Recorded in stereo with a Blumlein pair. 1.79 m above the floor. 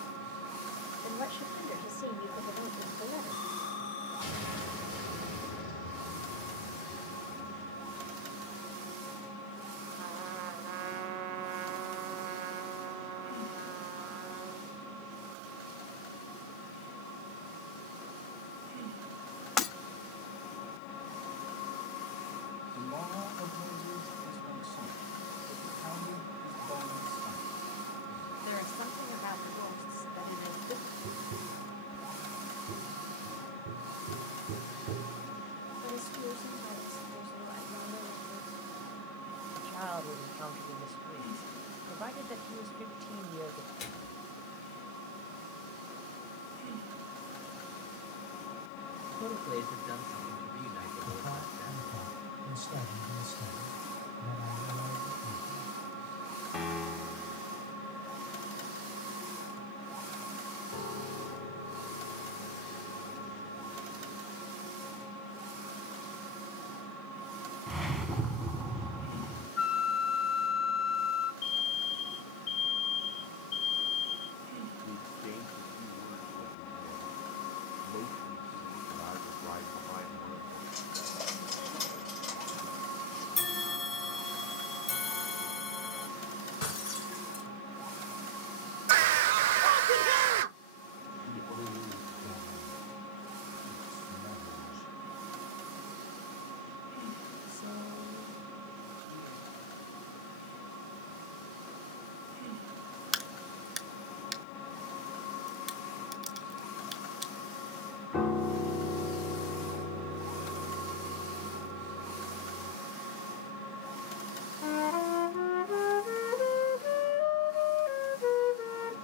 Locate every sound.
1.0 s a woman speaking: 65° left, 3.5 m
3.3 s an explosion: 65° left, 4 m
10.0 s a trumpet: 45° right, 0.6 m
19.6 s breaking glass: 35° left, 3.5 m
22.7 s a man speaking: 35° left, 4 m
28.4 s a woman speaking: 60° left, 1.3 m
31.0 s tapping: 45° right, 0.5 m
35.8 s a woman speaking: 55° left, 4 m
39.5 s a woman speaking: 10° right, 0.9 m
43.8 s a microwave: 40° left, 2.5 m
49.1 s a man speaking: 25° left, 3.5 m
51.0 s a man speaking: 65° left, 5.5 m
56.5 s a piano: 20° left, 1.1 m
60.7 s a piano: 65° left, 5.5 m
67.7 s a whoosh: straight ahead, 1.3 m
69.6 s a flute: 30° left, 2.5 m
71.4 s an alarm: 45° left, 1.4 m
74.8 s a man speaking: 50° left, 1.0 m
80.7 s a dropped coin: 40° left, 4 m
83.4 s a bell: 15° left, 2 m
86.5 s breaking glass: 65° left, 6 m
88.9 s a scream: 55° right, 0.6 m
91.2 s a man speaking: 55° left, 3 m
97.5 s a woman speaking: 60° left, 1.3 m
103.1 s a crack: straight ahead, 1.0 m
108.1 s a piano: 25° left, 3 m
114.6 s a flute: 40° left, 0.6 m